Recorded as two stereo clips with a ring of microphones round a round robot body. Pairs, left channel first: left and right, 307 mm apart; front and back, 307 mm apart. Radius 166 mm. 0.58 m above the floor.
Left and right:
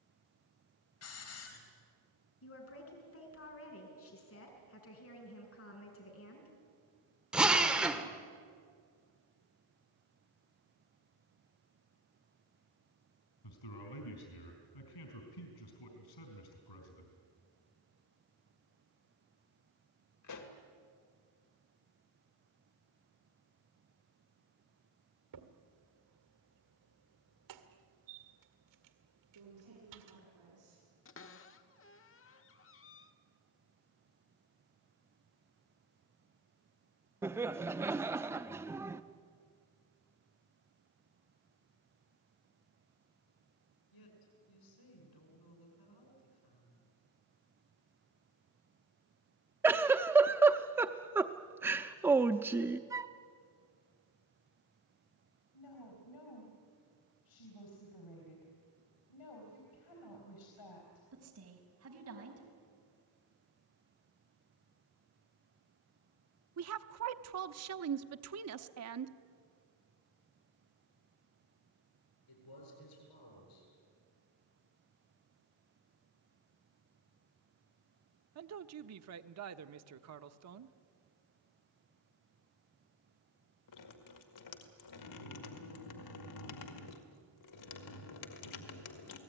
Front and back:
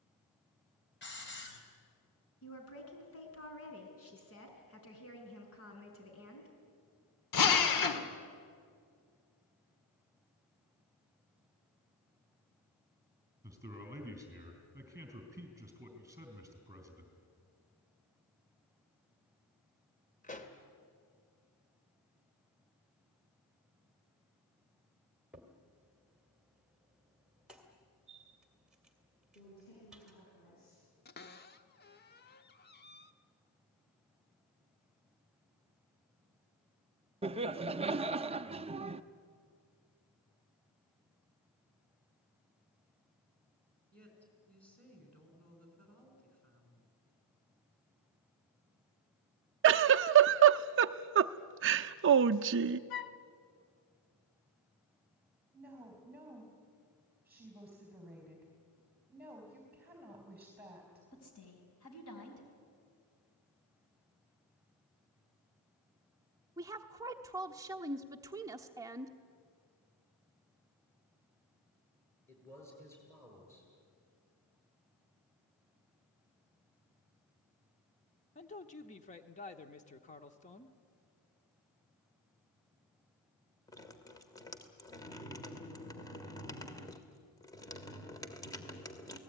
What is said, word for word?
You are breaking faith already, she said, after hearing him calmly to the end. Since there are ladies here, I can't repeat just what you said, Mister President. Yet, you say you don't know the Ferrante family. Oh, gee. No, no. She vociferated. No, you cannot wish that. But stay. Have you dined? We have quite twelve shillings between us, and... It was as follows. And don't you be frightened either, Mister Cardlestone.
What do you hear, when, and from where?
1.0 s a hiss: 55° left, 3.5 m
2.4 s a woman speaking: 45° left, 6 m
7.3 s a drill: 5° right, 1.8 m
13.4 s a man speaking: 100° left, 4.5 m
20.2 s a pop: 65° left, 2.5 m
25.3 s a crack: 90° right, 1.9 m
29.4 s a woman speaking: 65° right, 7.5 m
31.1 s a cupboard door: 50° left, 1.3 m
37.2 s laughter: 155° right, 0.6 m
43.9 s a woman speaking: 85° left, 7 m
49.6 s a giggle: 170° right, 0.5 m
52.9 s a flute: 10° right, 0.8 m
55.5 s a woman speaking: 95° left, 4 m
61.1 s a woman speaking: 50° right, 4.5 m
66.6 s a woman speaking: 105° right, 0.9 m
72.3 s a man speaking: 80° left, 9 m
78.3 s a man speaking: 65° right, 1.0 m
83.7 s dripping: 80° left, 2 m